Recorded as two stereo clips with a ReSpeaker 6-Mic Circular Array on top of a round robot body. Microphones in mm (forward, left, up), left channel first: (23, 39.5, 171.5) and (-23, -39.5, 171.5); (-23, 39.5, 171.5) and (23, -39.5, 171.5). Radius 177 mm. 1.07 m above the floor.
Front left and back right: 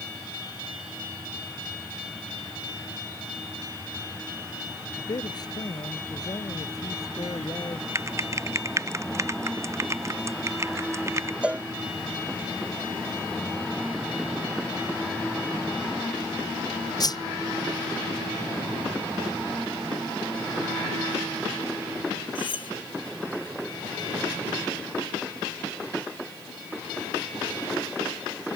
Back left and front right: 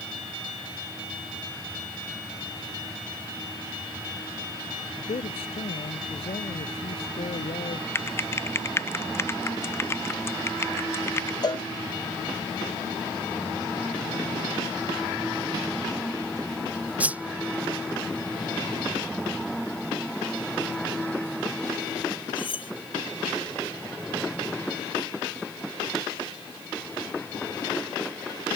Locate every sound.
5.0 s a man speaking: 100° left; by 7.8 s 115° left
8.0 s typing on a keyboard: straight behind
11.4 s a cowbell: 165° left
17.0 s a whoosh: 15° left
22.4 s cutlery clinking: 90° left